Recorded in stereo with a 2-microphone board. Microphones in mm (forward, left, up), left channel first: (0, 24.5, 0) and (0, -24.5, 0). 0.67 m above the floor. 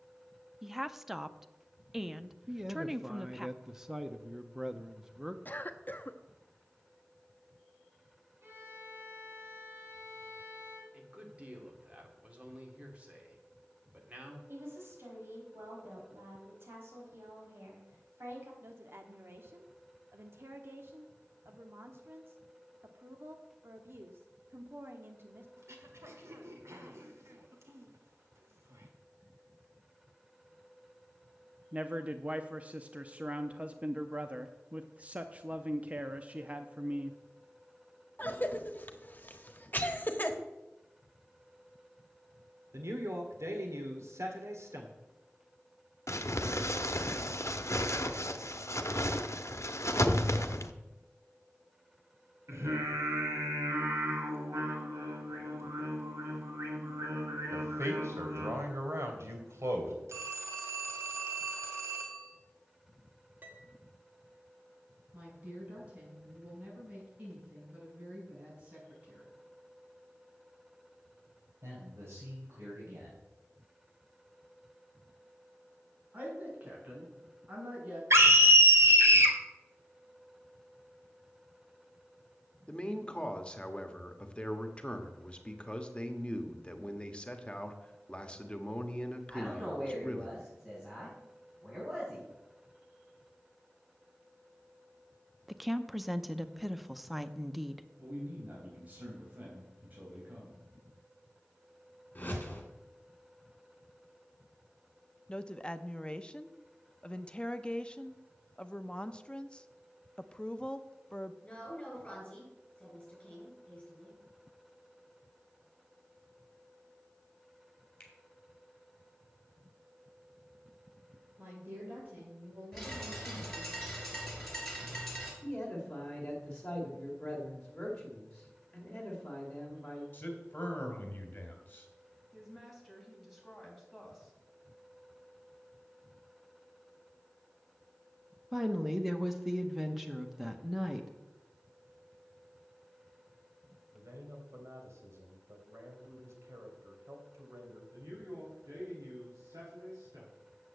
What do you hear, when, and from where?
0.6 s a woman speaking: 10° right (ahead or behind), 0.5 m
2.5 s a man speaking: 10° right (ahead or behind), 0.5 m
5.5 s a cough: 40° left (ahead or behind), 0.8 m
8.4 s a violin: 60° right (ahead or behind), 3 m
10.9 s a man speaking: 30° right (ahead or behind), 2.5 m
14.5 s a woman speaking: 55° right (ahead or behind), 4.5 m
18.6 s a woman speaking: 55° right (ahead or behind), 1.1 m
25.6 s throat clearing: 75° right (ahead or behind), 1.5 m
31.7 s a man speaking: 30° right (ahead or behind), 0.6 m
38.2 s a cough: 40° left (ahead or behind), 1.2 m
42.7 s a man speaking: 70° right (ahead or behind), 1.7 m
46.1 s crumpling: 80° left, 0.7 m
52.5 s singing: 75° right (ahead or behind), 3 m
57.5 s a man speaking: 65° right (ahead or behind), 3 m
60.1 s a phone ringing: 70° right (ahead or behind), 3 m
63.4 s a piano: 40° right (ahead or behind), 1.4 m
65.1 s a woman speaking: 30° right (ahead or behind), 6.5 m
71.6 s a man speaking: 65° right (ahead or behind), 4.5 m
76.1 s a man speaking: 35° right (ahead or behind), 6 m
78.1 s a scream: 70° right (ahead or behind), 2.5 m
82.7 s a man speaking: 25° left (ahead or behind), 1.2 m
89.3 s a man speaking: 20° right (ahead or behind), 4 m
95.5 s a woman speaking: centre (ahead or behind), 0.5 m
98.0 s a man speaking: 35° right (ahead or behind), 4.5 m
102.2 s a whoosh: 35° left (ahead or behind), 2.5 m
105.3 s a woman speaking: 20° left (ahead or behind), 0.6 m
111.4 s a woman speaking: 20° left (ahead or behind), 6 m
118.0 s a finger snap: 15° left (ahead or behind), 3 m
121.4 s a woman speaking: 40° right (ahead or behind), 3.5 m
122.7 s a bird: 5° left (ahead or behind), 3.5 m
125.4 s a man speaking: 15° left (ahead or behind), 2 m
130.1 s a man speaking: 35° left (ahead or behind), 2.5 m
132.3 s a woman speaking: centre (ahead or behind), 4 m
138.5 s a woman speaking: 5° right (ahead or behind), 0.7 m
143.9 s a man speaking: 70° right (ahead or behind), 3 m
147.9 s a man speaking: 75° right (ahead or behind), 5.5 m